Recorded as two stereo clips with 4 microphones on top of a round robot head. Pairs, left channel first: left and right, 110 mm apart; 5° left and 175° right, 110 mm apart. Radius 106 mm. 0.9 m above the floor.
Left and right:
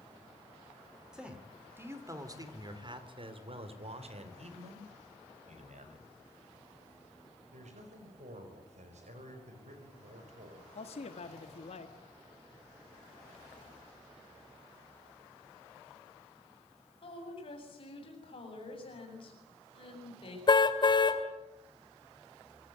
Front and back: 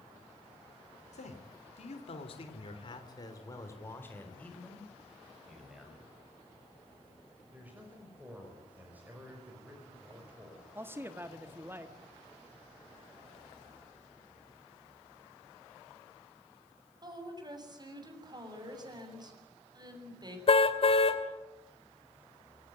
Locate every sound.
1.1 s a man speaking: 5° right, 3 m; by 6.1 s 85° right, 5.5 m
7.5 s a man speaking: 95° right, 5 m
10.8 s a man speaking: 115° left, 1.7 m
17.0 s a woman speaking: 135° left, 7.5 m
20.5 s a car horn: 40° left, 2.5 m